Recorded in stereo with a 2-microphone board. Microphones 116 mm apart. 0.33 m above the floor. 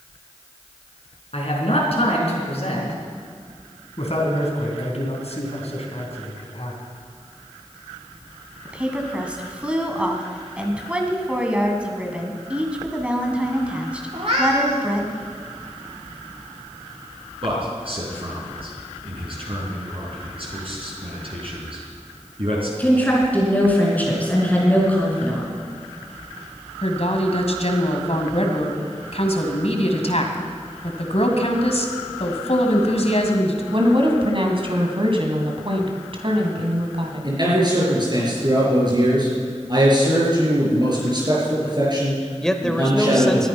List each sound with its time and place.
1.3 s a man speaking: 55° left (ahead or behind), 5 m
4.0 s a man speaking: 60° left (ahead or behind), 3.5 m
8.7 s a woman speaking: 10° right (ahead or behind), 2 m
14.1 s a cat meowing: 50° right (ahead or behind), 5 m
17.4 s a man speaking: 50° right (ahead or behind), 5 m
22.8 s a woman speaking: 15° left (ahead or behind), 4 m
26.8 s a woman speaking: 60° left (ahead or behind), 2 m
33.7 s a woman speaking: 50° right (ahead or behind), 2.5 m
37.2 s a man speaking: 35° right (ahead or behind), 5.5 m
42.4 s a man speaking: 5° left (ahead or behind), 0.9 m